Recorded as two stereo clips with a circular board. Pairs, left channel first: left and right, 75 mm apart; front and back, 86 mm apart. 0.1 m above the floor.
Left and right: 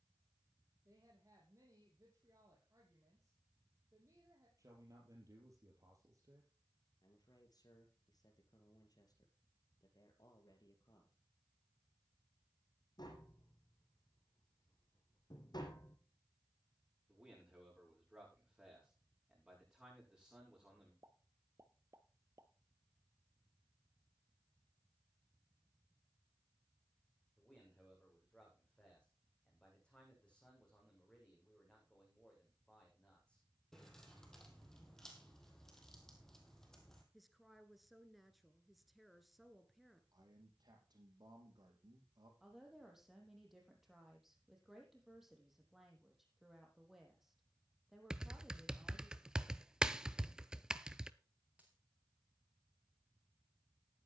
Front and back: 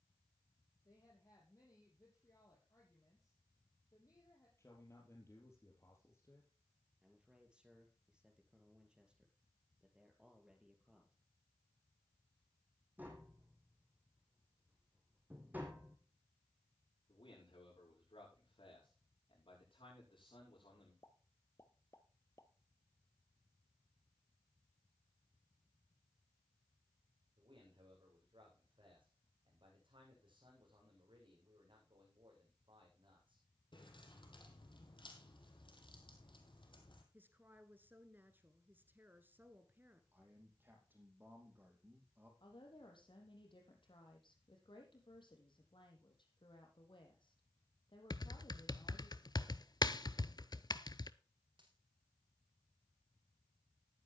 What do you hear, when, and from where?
0.8 s a woman speaking: 45° right, 3.5 m
4.6 s a man speaking: 55° right, 3 m
7.0 s a man speaking: 100° left, 2.5 m
13.0 s tapping: 110° left, 3 m
17.1 s a man speaking: 10° right, 8.5 m
21.0 s a pop: 50° right, 1.4 m
27.4 s a man speaking: 165° left, 7.5 m
33.7 s keys jangling: 5° left, 3 m
37.1 s a woman speaking: straight behind, 1.4 m
40.1 s a man speaking: 115° right, 4.5 m
42.4 s a woman speaking: 5° right, 4 m
48.1 s typing on a keyboard: 10° right, 0.5 m
51.6 s a dropped coin: 160° right, 4.5 m